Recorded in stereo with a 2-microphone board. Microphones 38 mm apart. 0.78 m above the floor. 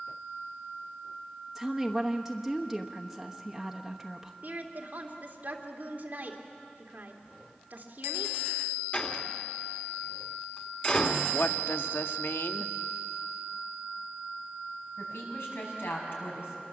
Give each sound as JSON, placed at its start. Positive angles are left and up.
{"t": 1.6, "sound": "a woman speaking", "side_deg": -5, "distance_m": 1.0}
{"t": 4.4, "sound": "a woman speaking", "side_deg": -50, "distance_m": 2.5}
{"t": 8.9, "sound": "a door slam", "side_deg": 35, "distance_m": 2.0}
{"t": 11.3, "sound": "a woman speaking", "side_deg": 70, "distance_m": 1.0}
{"t": 15.0, "sound": "a woman speaking", "side_deg": 85, "distance_m": 5.5}